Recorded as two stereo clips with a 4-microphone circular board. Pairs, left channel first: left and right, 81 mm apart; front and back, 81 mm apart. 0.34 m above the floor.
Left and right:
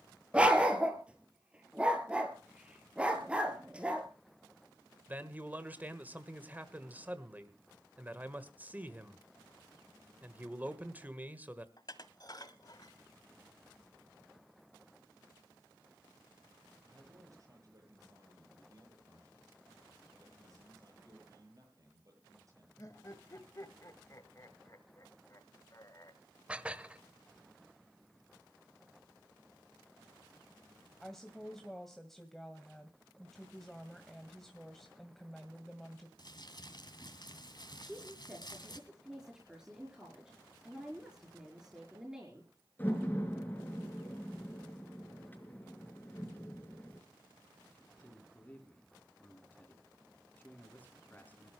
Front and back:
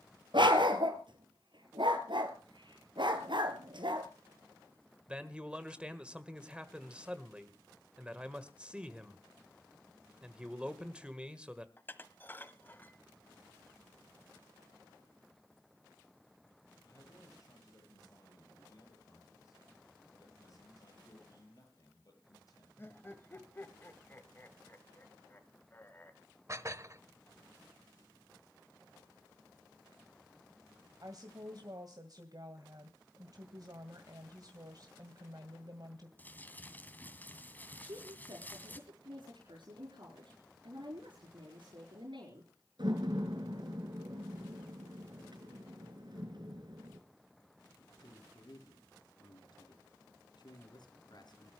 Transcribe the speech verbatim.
Then he will understand that something has happened suddenly, and that I must see him. And he will open to me so that... I suppose well, said Sir Galahad, and took his armor and his horse, and commended them unto... She said that there isn't no such person in college, and I must have made a mistake in the name. She was believing, she was dressed in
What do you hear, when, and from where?
0.3 s a dog barking: 165° right, 1.9 m
5.1 s a man speaking: 120° right, 1.5 m
11.8 s dishes clattering: 60° left, 1.3 m
16.9 s a man speaking: 45° right, 9 m
22.8 s laughter: 55° left, 1.3 m
26.5 s dishes clattering: 155° right, 0.7 m
31.0 s a woman speaking: 175° left, 2 m
36.2 s crumpling: 65° left, 2.5 m
37.8 s a woman speaking: 170° right, 5.5 m
42.8 s a door slam: 155° left, 4 m
47.7 s a man speaking: 20° left, 3.5 m